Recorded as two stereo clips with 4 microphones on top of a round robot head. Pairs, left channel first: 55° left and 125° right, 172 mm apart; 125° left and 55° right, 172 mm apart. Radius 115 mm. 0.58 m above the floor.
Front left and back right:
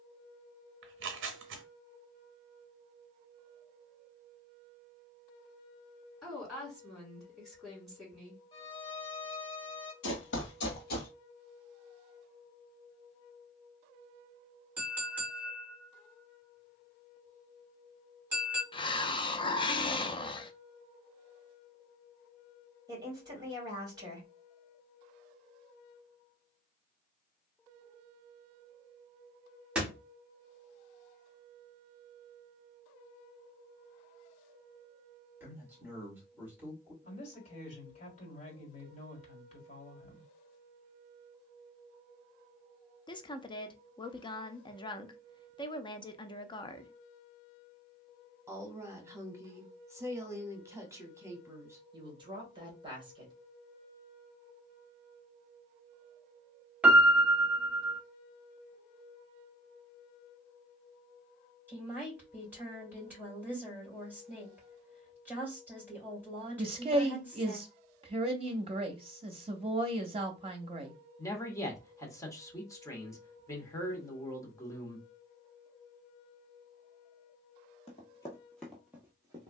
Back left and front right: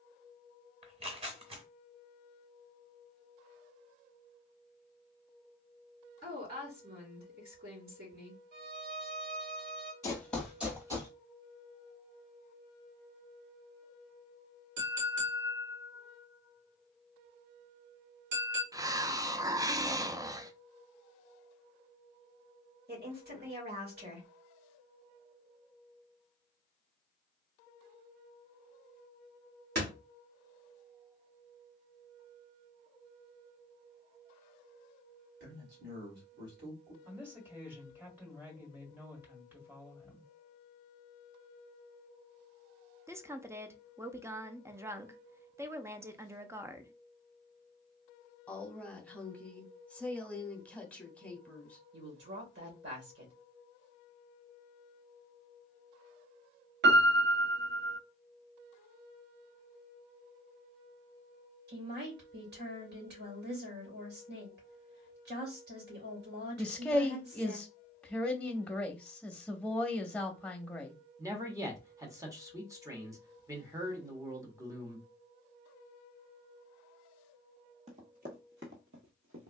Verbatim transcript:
"Oh, Asmund!" exclaimed Signy. It instantly aroused her. Brad's nerves were still... On this occasion, Captain Raggy made no attempt to follow him. Discomfited, woebegone, and drunk, they were landed under a guard. "All right, Hunky. Sail in and cut your capers. You will drop that basket." She might be turned into a lizard or a snake, just as the old lodge keeper had said. Is Pyrenean grace, as Savoy is Alpine grey. Never yet had such sweet strains been heard in the world of gloom.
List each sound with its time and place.
0.8 s tearing paper: 110° right, 0.6 m
6.2 s a woman speaking: 35° right, 3 m
8.5 s a violin: 15° right, 1.5 m
10.0 s running footsteps: 55° left, 1.0 m; by 11.1 s 15° left, 1.4 m
14.8 s a clink: 45° right, 2.5 m
18.7 s a hiss: 5° left, 0.5 m
22.9 s a woman speaking: 60° right, 2.5 m
29.8 s a door slam: 40° right, 1.8 m
35.4 s a man speaking: 50° right, 2.5 m
37.0 s a woman speaking: 20° left, 1.7 m
43.1 s a woman speaking: 10° left, 0.7 m
48.5 s a woman speaking: 165° right, 1.1 m
51.9 s a woman speaking: 65° right, 2.0 m
56.8 s a piano: 45° right, 0.9 m
61.7 s a woman speaking: 45° right, 3 m
66.6 s a man speaking: 155° right, 0.7 m
71.2 s a man speaking: straight ahead, 1.3 m
77.9 s running footsteps: 5° right, 1.0 m; by 79.5 s 65° right, 1.0 m